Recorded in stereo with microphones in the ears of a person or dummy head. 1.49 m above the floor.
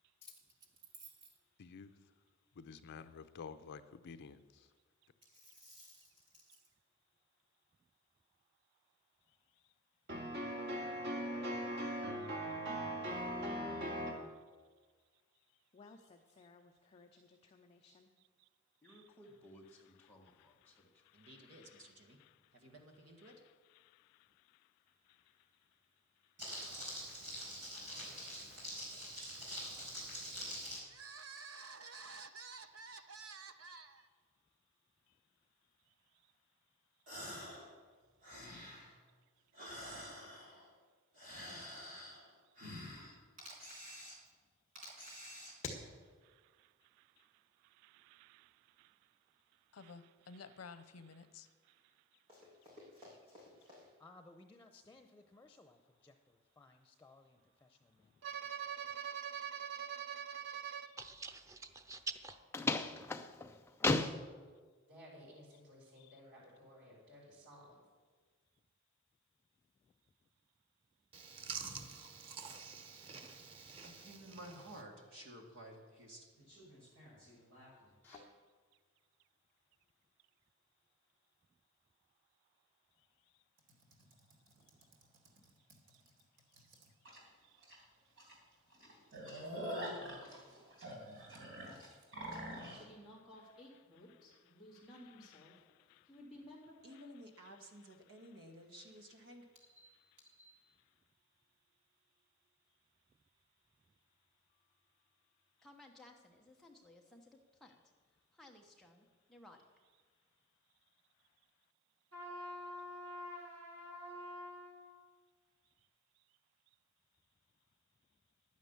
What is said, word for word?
The youth, with his manner of dog-like obedience, "Well," said Sarah with courage and determination. "Iroquois bullets and tomahawks. Indeed it is, Mister Jimmy. Have you been looking into it?" Hover and let Brown a few minutes. Ah, but we do not stand for the commercial life, object the refined, scholarly, and professional men. There they innocently sing their repertory of dirty songs. "The pain in my heart," she replied hastily. The children's parents even laughed at him. Of any native, she is to hang. Comrade Jackson is essentially a sensitive plant, highly strung, neurotic.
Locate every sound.
0.2 s keys jangling: 10° left (ahead or behind), 0.5 m; by 1.4 s 35° right (ahead or behind), 1.7 m
1.6 s a man speaking: 55° left (ahead or behind), 0.6 m
5.2 s a dropped coin: 30° right (ahead or behind), 2.5 m
10.1 s a piano: 70° right (ahead or behind), 2 m
15.7 s a woman speaking: 35° left (ahead or behind), 0.7 m
18.8 s a man speaking: 10° left (ahead or behind), 1.7 m
21.1 s a man speaking: 70° right (ahead or behind), 1.8 m
26.4 s crumpling: 55° right (ahead or behind), 4.5 m
30.9 s crying: 70° right (ahead or behind), 0.7 m
37.1 s a gasp: 45° right (ahead or behind), 3.5 m
43.4 s a camera shutter: 40° right (ahead or behind), 3.5 m
45.6 s hammering: 35° left (ahead or behind), 1.6 m
49.7 s a woman speaking: 80° left, 0.8 m
52.3 s running footsteps: 30° right (ahead or behind), 5 m; by 53.9 s 25° right (ahead or behind), 4.5 m
54.0 s a man speaking: 10° left (ahead or behind), 0.7 m
58.2 s a violin: 65° right (ahead or behind), 0.6 m
61.0 s chewing: 15° right (ahead or behind), 0.7 m
62.5 s a door slam: 10° left (ahead or behind), 0.5 m
64.9 s a woman speaking: 70° right (ahead or behind), 6 m
71.1 s chewing: 30° right (ahead or behind), 1.1 m
73.8 s a man speaking: 65° right (ahead or behind), 2 m
76.4 s a man speaking: 70° right (ahead or behind), 7 m
78.0 s a thud: 5° left (ahead or behind), 2 m
83.6 s typing on a keyboard: 75° right (ahead or behind), 2.5 m
87.0 s chewing: 70° right (ahead or behind), 3 m
92.7 s a woman speaking: centre (ahead or behind), 3 m
96.8 s a woman speaking: 70° right (ahead or behind), 1.7 m
99.5 s a squeak: 35° right (ahead or behind), 1.5 m
105.6 s a woman speaking: centre (ahead or behind), 1.2 m
112.1 s a trumpet: 80° right, 4 m